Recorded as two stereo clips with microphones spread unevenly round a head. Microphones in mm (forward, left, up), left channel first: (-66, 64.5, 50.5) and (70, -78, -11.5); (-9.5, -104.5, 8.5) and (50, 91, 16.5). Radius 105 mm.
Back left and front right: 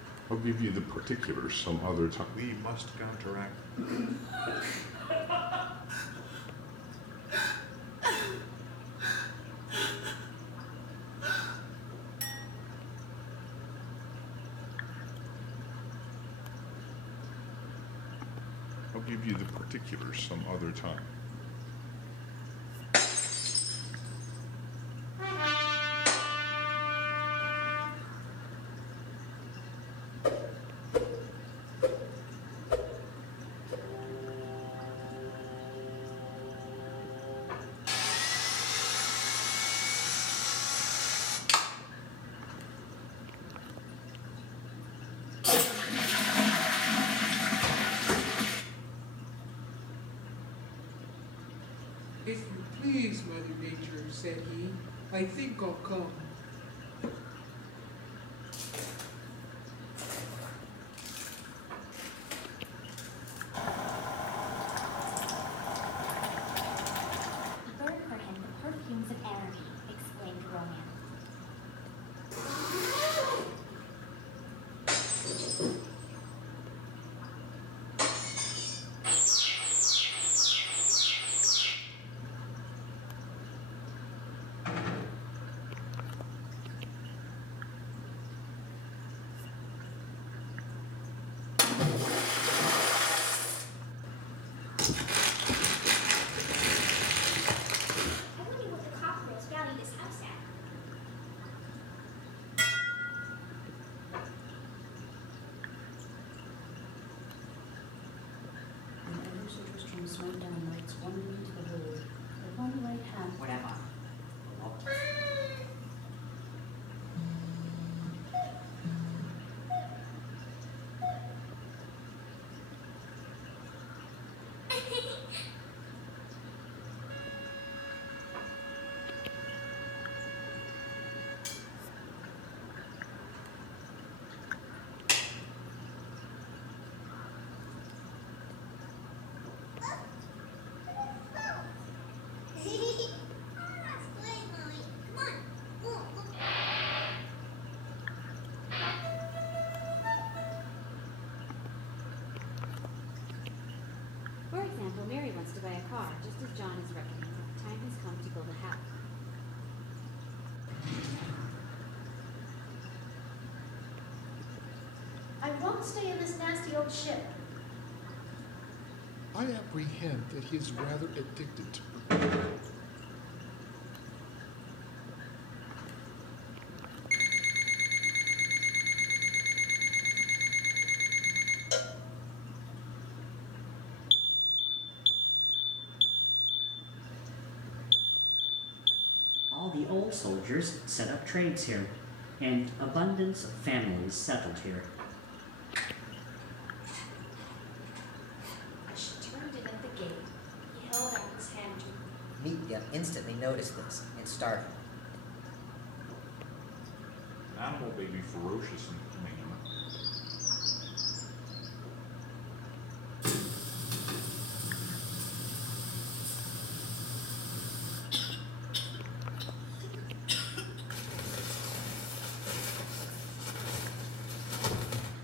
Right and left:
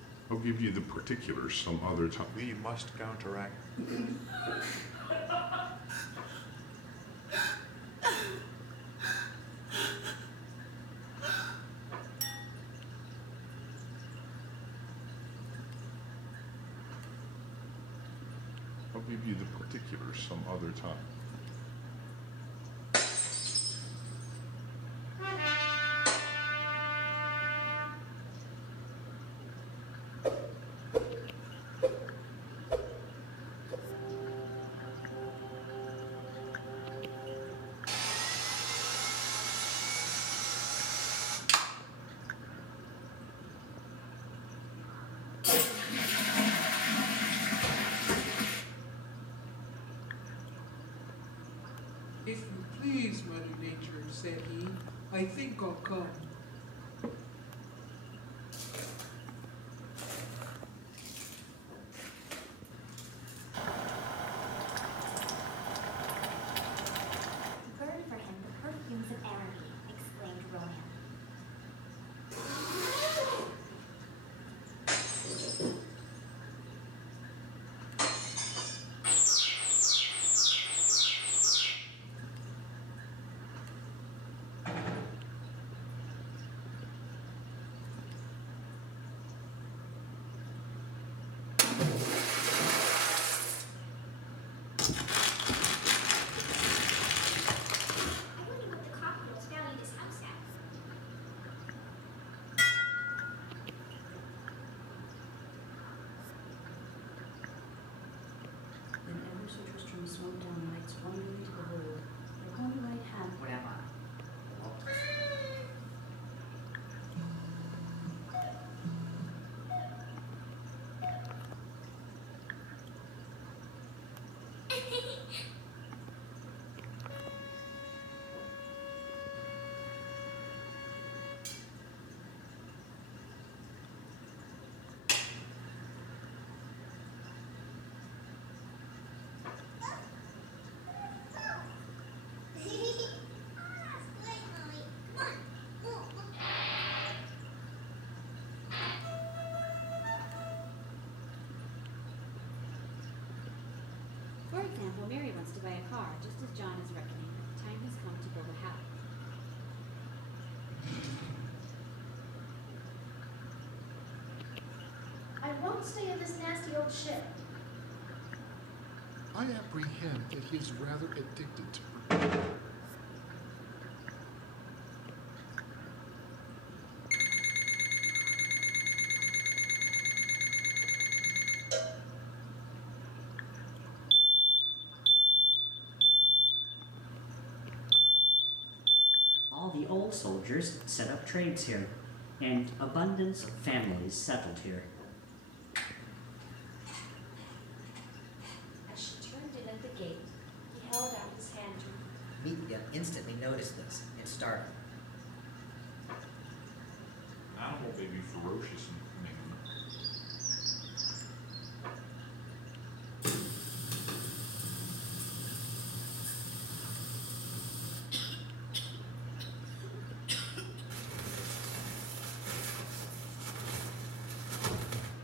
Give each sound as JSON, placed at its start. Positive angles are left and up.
{"t": 0.3, "sound": "a man speaking", "azimuth_deg": -110, "distance_m": 0.6}
{"t": 2.3, "sound": "a man speaking", "azimuth_deg": -20, "distance_m": 0.8}
{"t": 3.8, "sound": "laughter", "azimuth_deg": -90, "distance_m": 3.0}
{"t": 5.9, "sound": "crying", "azimuth_deg": 15, "distance_m": 1.0}
{"t": 12.2, "sound": "a clink", "azimuth_deg": 0, "distance_m": 2.0}
{"t": 18.9, "sound": "a man speaking", "azimuth_deg": 140, "distance_m": 0.5}
{"t": 22.9, "sound": "breaking glass", "azimuth_deg": -170, "distance_m": 1.8}
{"t": 25.2, "sound": "a trumpet", "azimuth_deg": -75, "distance_m": 3.0}
{"t": 30.2, "sound": "a whoosh", "azimuth_deg": 155, "distance_m": 3.0}
{"t": 33.8, "sound": "singing", "azimuth_deg": -125, "distance_m": 4.5}
{"t": 37.9, "sound": "sawing", "azimuth_deg": 120, "distance_m": 0.9}
{"t": 41.5, "sound": "a clap", "azimuth_deg": 45, "distance_m": 1.2}
{"t": 45.4, "sound": "a toilet flushing", "azimuth_deg": -155, "distance_m": 0.5}
{"t": 47.6, "sound": "a gunshot", "azimuth_deg": -145, "distance_m": 3.0}
{"t": 52.3, "sound": "a woman speaking", "azimuth_deg": -85, "distance_m": 1.5}
{"t": 57.0, "sound": "a crack", "azimuth_deg": 155, "distance_m": 0.9}
{"t": 58.5, "sound": "footsteps", "azimuth_deg": -120, "distance_m": 4.0}
{"t": 63.5, "sound": "boiling", "azimuth_deg": 50, "distance_m": 2.0}
{"t": 67.7, "sound": "a woman speaking", "azimuth_deg": 60, "distance_m": 1.9}
{"t": 72.3, "sound": "a zipper", "azimuth_deg": -160, "distance_m": 3.0}
{"t": 74.9, "sound": "breaking glass", "azimuth_deg": -115, "distance_m": 5.0}
{"t": 79.0, "sound": "an alarm", "azimuth_deg": -95, "distance_m": 4.5}
{"t": 84.7, "sound": "a gunshot", "azimuth_deg": 175, "distance_m": 3.5}
{"t": 91.6, "sound": "a splash", "azimuth_deg": 30, "distance_m": 1.7}
{"t": 94.8, "sound": "crumpling", "azimuth_deg": -80, "distance_m": 0.8}
{"t": 98.4, "sound": "a woman speaking", "azimuth_deg": -95, "distance_m": 4.5}
{"t": 102.6, "sound": "dishes clattering", "azimuth_deg": -75, "distance_m": 4.0}
{"t": 109.0, "sound": "a woman speaking", "azimuth_deg": -145, "distance_m": 2.5}
{"t": 113.4, "sound": "a man speaking", "azimuth_deg": -160, "distance_m": 4.0}
{"t": 114.8, "sound": "a cat meowing", "azimuth_deg": -135, "distance_m": 4.5}
{"t": 117.0, "sound": "a phone buzzing", "azimuth_deg": 80, "distance_m": 1.3}
{"t": 118.3, "sound": "a doorbell", "azimuth_deg": -110, "distance_m": 2.0}
{"t": 124.7, "sound": "a giggle", "azimuth_deg": -130, "distance_m": 1.3}
{"t": 127.1, "sound": "a violin", "azimuth_deg": -55, "distance_m": 0.9}
{"t": 131.4, "sound": "cutlery clinking", "azimuth_deg": 125, "distance_m": 1.9}
{"t": 135.1, "sound": "a clap", "azimuth_deg": -125, "distance_m": 4.0}
{"t": 139.8, "sound": "a child speaking", "azimuth_deg": 105, "distance_m": 1.4}
{"t": 146.3, "sound": "dishes clattering", "azimuth_deg": -110, "distance_m": 4.0}
{"t": 149.0, "sound": "a violin", "azimuth_deg": -135, "distance_m": 4.0}
{"t": 154.5, "sound": "a woman speaking", "azimuth_deg": 30, "distance_m": 0.8}
{"t": 160.7, "sound": "a drawer", "azimuth_deg": -125, "distance_m": 3.5}
{"t": 165.4, "sound": "a woman speaking", "azimuth_deg": -165, "distance_m": 4.0}
{"t": 169.3, "sound": "a man speaking", "azimuth_deg": 75, "distance_m": 0.6}
{"t": 172.1, "sound": "a gunshot", "azimuth_deg": -15, "distance_m": 0.8}
{"t": 177.1, "sound": "an alarm clock", "azimuth_deg": -100, "distance_m": 0.5}
{"t": 181.7, "sound": "a cowbell", "azimuth_deg": 120, "distance_m": 0.9}
{"t": 184.1, "sound": "a fire alarm", "azimuth_deg": 15, "distance_m": 0.8}
{"t": 189.5, "sound": "a man speaking", "azimuth_deg": -85, "distance_m": 0.9}
{"t": 195.8, "sound": "a squeak", "azimuth_deg": -90, "distance_m": 2.5}
{"t": 198.9, "sound": "a woman speaking", "azimuth_deg": -165, "distance_m": 3.0}
{"t": 200.9, "sound": "a chime", "azimuth_deg": -60, "distance_m": 2.5}
{"t": 202.4, "sound": "a man speaking", "azimuth_deg": -145, "distance_m": 1.4}
{"t": 207.5, "sound": "a man speaking", "azimuth_deg": -125, "distance_m": 1.1}
{"t": 209.7, "sound": "a bird", "azimuth_deg": 120, "distance_m": 1.5}
{"t": 213.2, "sound": "a running tap", "azimuth_deg": -60, "distance_m": 3.0}
{"t": 218.1, "sound": "a cough", "azimuth_deg": -160, "distance_m": 4.0}
{"t": 220.9, "sound": "crumpling", "azimuth_deg": 60, "distance_m": 1.7}